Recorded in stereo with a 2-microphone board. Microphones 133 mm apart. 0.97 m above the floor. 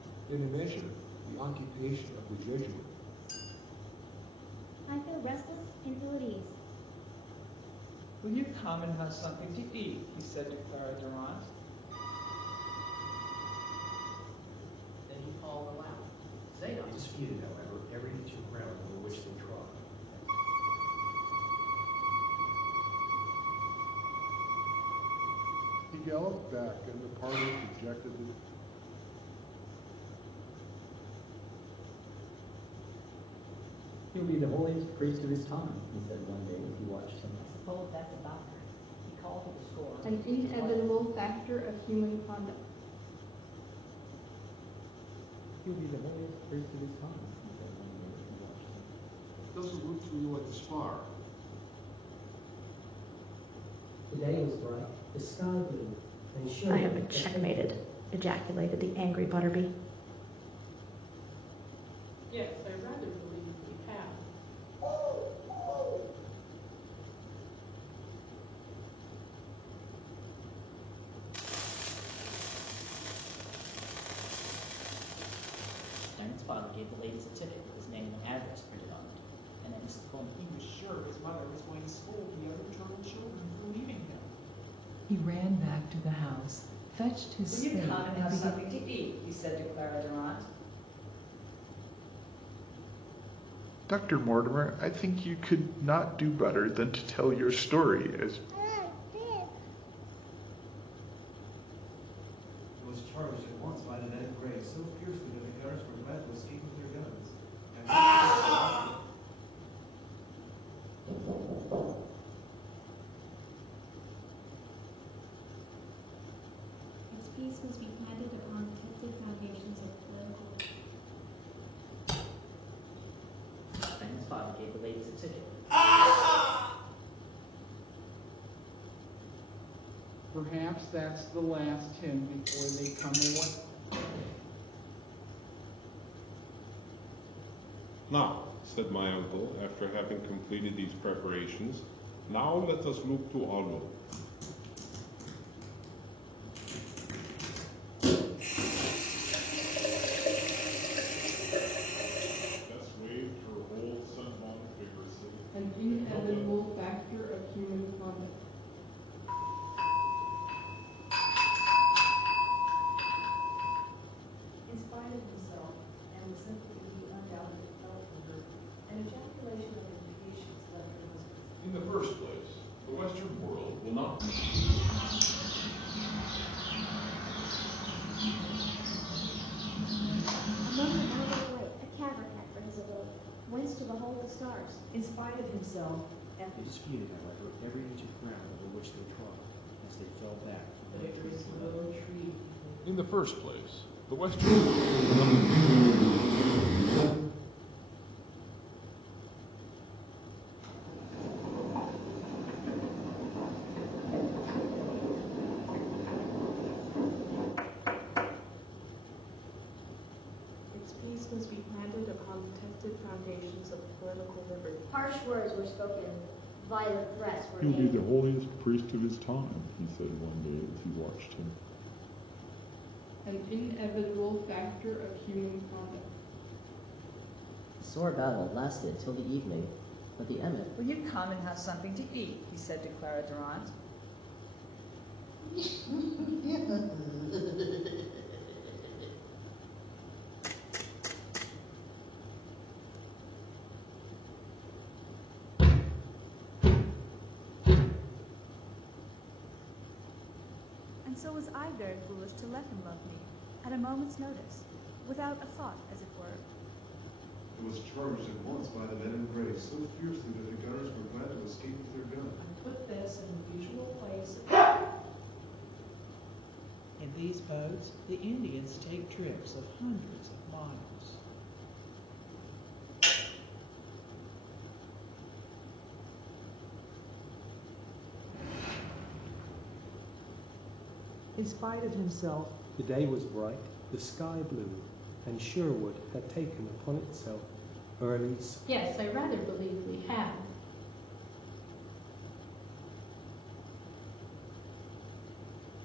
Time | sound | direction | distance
0.3 | a man speaking | 40° right (ahead or behind) | 1.0 m
3.3 | a clink | 80° left | 1.8 m
4.9 | a woman speaking | 55° left (ahead or behind) | 0.9 m
8.2 | a woman speaking | 50° left (ahead or behind) | 1.4 m
11.9 | a phone ringing | 75° left (ahead or behind) | 4 m
15.1 | a man speaking | 25° left (ahead or behind) | 2.5 m
16.9 | a man speaking | 30° left (ahead or behind) | 2 m
20.3 | a violin | 30° right (ahead or behind) | 0.6 m
25.9 | a man speaking | 25° right (ahead or behind) | 1.0 m
27.2 | a zipper | 40° right (ahead or behind) | 1.4 m
34.1 | a man speaking | 35° left (ahead or behind) | 1.6 m
37.4 | a man speaking | 30° left (ahead or behind) | 1.1 m
40.0 | a woman speaking | 25° left (ahead or behind) | 1.6 m
45.6 | a man speaking | 75° left (ahead or behind) | 0.8 m
49.4 | a man speaking | 15° left (ahead or behind) | 2.5 m
54.1 | a man speaking | 35° left (ahead or behind) | 2.5 m
56.7 | a woman speaking | 15° right (ahead or behind) | 0.8 m
62.3 | a woman speaking | 35° left (ahead or behind) | 2.5 m
64.8 | a bird | 50° left (ahead or behind) | 3 m
71.3 | frying | 10° left (ahead or behind) | 1.4 m
76.2 | a man speaking | 50° left (ahead or behind) | 1.3 m
80.4 | a woman speaking | 55° left (ahead or behind) | 1.7 m
85.1 | a woman speaking | 10° right (ahead or behind) | 1.0 m
87.5 | a woman speaking | 70° left (ahead or behind) | 3 m
93.9 | a man speaking | 5° left (ahead or behind) | 0.7 m
98.5 | a child speaking | 75° right (ahead or behind) | 0.5 m
102.8 | a man speaking | 80° left | 5 m
107.9 | a scream | 50° left (ahead or behind) | 3 m
111.1 | knocking | 40° right (ahead or behind) | 0.7 m
117.1 | a woman speaking | 45° right (ahead or behind) | 1.9 m
120.6 | a camera shutter | 25° left (ahead or behind) | 2.0 m
124.0 | a man speaking | 5° left (ahead or behind) | 1.9 m
125.7 | a scream | 75° left (ahead or behind) | 3.5 m
130.3 | a woman speaking | 10° right (ahead or behind) | 1.7 m
132.5 | keys jangling | 55° left (ahead or behind) | 0.9 m
133.9 | a squeak | 50° left (ahead or behind) | 2 m
138.1 | a man speaking | 75° left (ahead or behind) | 0.9 m
144.1 | tearing paper | 55° left (ahead or behind) | 2 m
148.4 | a running tap | 80° left | 1.0 m
152.7 | a man speaking | 60° left (ahead or behind) | 1.2 m
155.5 | a woman speaking | 55° left (ahead or behind) | 1.7 m
159.3 | a doorbell | 40° left (ahead or behind) | 3.5 m
164.7 | a woman speaking | 80° left | 4.5 m
171.6 | a man speaking | 85° left | 3.5 m
174.2 | a bird | 40° left (ahead or behind) | 2 m
180.7 | a woman speaking | 20° right (ahead or behind) | 1.4 m
184.9 | a woman speaking | 70° left (ahead or behind) | 2.5 m
186.6 | a man speaking | 45° left (ahead or behind) | 1.0 m
190.9 | a woman speaking | 85° left | 4 m
192.9 | a man speaking | 40° left (ahead or behind) | 0.6 m
194.3 | a zipper | 40° left (ahead or behind) | 3 m
200.6 | boiling | 55° left (ahead or behind) | 4 m
207.6 | knocking | 25° left (ahead or behind) | 0.6 m
210.7 | a woman speaking | 25° left (ahead or behind) | 1.6 m
214.9 | a woman speaking | 35° left (ahead or behind) | 3 m
217.6 | a man speaking | 65° left (ahead or behind) | 0.6 m
223.2 | a woman speaking | 75° left (ahead or behind) | 1.6 m
227.8 | a man speaking | 30° left (ahead or behind) | 0.8 m
230.8 | a woman speaking | 25° left (ahead or behind) | 1.0 m
235.4 | laughter | 35° left (ahead or behind) | 2.5 m
240.4 | a gunshot | 20° left (ahead or behind) | 0.6 m
245.6 | a thud | 40° left (ahead or behind) | 0.8 m
251.1 | a woman speaking | 20° right (ahead or behind) | 0.6 m
257.6 | a man speaking | 80° left | 2.5 m
262.4 | a woman speaking | 75° left (ahead or behind) | 5.5 m
264.5 | a dog barking | 65° left (ahead or behind) | 4 m
267.0 | a woman speaking | 50° left (ahead or behind) | 0.9 m
273.0 | breaking glass | 55° left (ahead or behind) | 4 m
278.1 | a whoosh | 75° left (ahead or behind) | 1.4 m
281.4 | a woman speaking | 30° right (ahead or behind) | 0.6 m
282.8 | a man speaking | 5° right (ahead or behind) | 0.5 m
288.7 | a woman speaking | 30° left (ahead or behind) | 1.8 m